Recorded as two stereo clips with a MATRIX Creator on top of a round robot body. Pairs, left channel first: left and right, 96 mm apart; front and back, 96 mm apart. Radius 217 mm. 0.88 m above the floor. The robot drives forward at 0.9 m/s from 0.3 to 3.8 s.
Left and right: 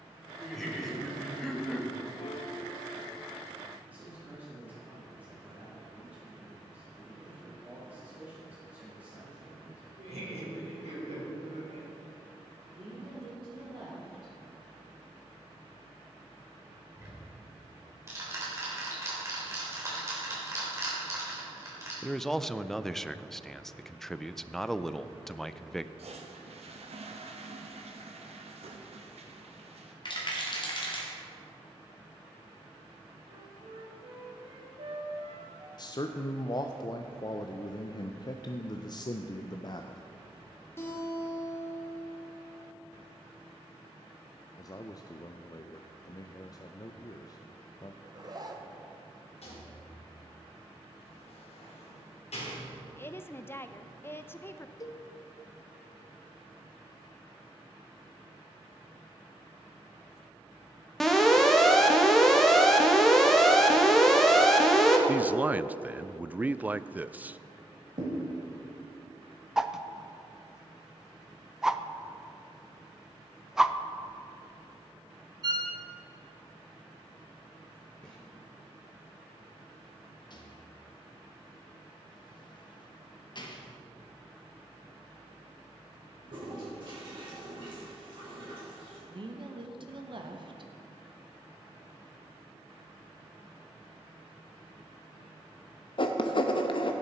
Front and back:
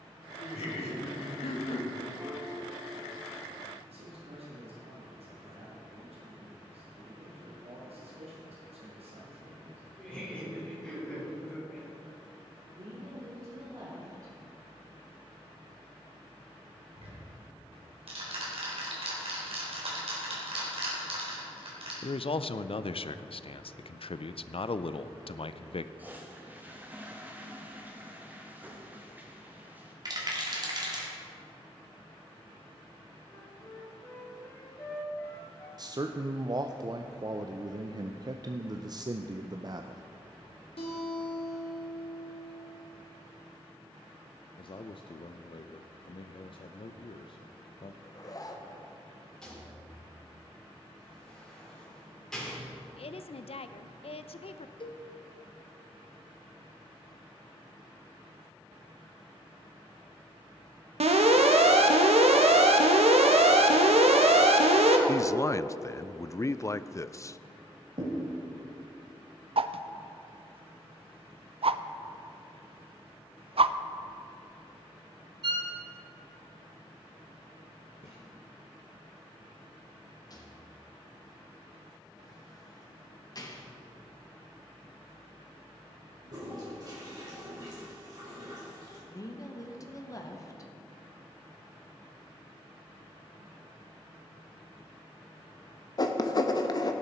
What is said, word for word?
So specialized pockets of data use computers deeper into all systems, synthesize them. You can repeat again? Leave the loop to the left. There is also another circumstance that contributes not a little to my conviction. Certain moth-like quality within him kept him in the vicinity of the battle. As I was to run away with, the Mingoes had no ears, but it isn't a dagger, it's a paper. These lines, then, would read like this. Leave the loop to the left.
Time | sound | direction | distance
0.4 | laughter | 5° left | 3.5 m
2.2 | a piano | 120° left | 1.4 m
3.9 | a man speaking | 165° right | 2 m
10.0 | laughter | 80° right | 5 m
12.7 | a woman speaking | 125° right | 5 m
17.0 | ticking | 155° right | 3.5 m
22.0 | a man speaking | 5° left | 0.6 m
26.0 | a toilet flushing | 105° right | 1.0 m
30.1 | a rattle | 130° left | 2.5 m
33.3 | a flute | 65° right | 1.9 m
35.8 | a man speaking | 135° left | 0.6 m
40.8 | a guitar | 25° left | 2.5 m
44.6 | a man speaking | 35° left | 0.6 m
48.0 | a zipper | 45° right | 1.3 m
49.4 | a rattle | 85° left | 3 m
53.0 | a woman speaking | 20° left | 0.6 m
54.8 | a cowbell | 35° left | 1.0 m
61.0 | an alarm | straight behind | 1.1 m
65.1 | a man speaking | 25° right | 0.5 m
68.0 | a thud | 130° right | 1.2 m
69.6 | a whoosh | 175° right | 0.6 m
75.4 | a violin | 140° right | 1.0 m
78.0 | a splash | 10° left | 0.6 m
80.3 | a rattle | 50° left | 1.9 m
86.2 | a toilet flushing | 130° right | 4 m
89.1 | a woman speaking | 55° right | 1.4 m
96.0 | writing | 50° left | 0.8 m